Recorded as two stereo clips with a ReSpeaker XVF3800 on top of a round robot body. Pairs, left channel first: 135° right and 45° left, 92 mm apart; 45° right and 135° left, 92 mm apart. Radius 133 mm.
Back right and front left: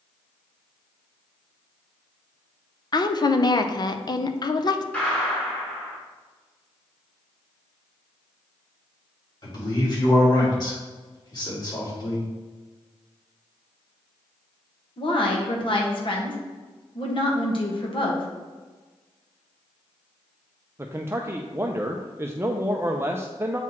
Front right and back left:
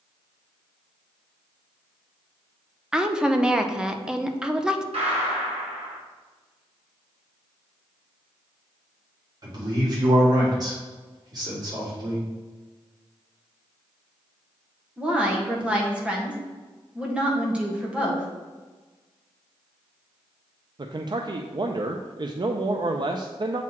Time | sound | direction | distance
2.9 | a woman speaking | 145° right | 0.8 m
4.9 | a gunshot | 150° left | 2.5 m
9.4 | a man speaking | straight behind | 3 m
15.0 | a woman speaking | 145° right | 1.8 m
20.8 | a man speaking | 105° left | 0.6 m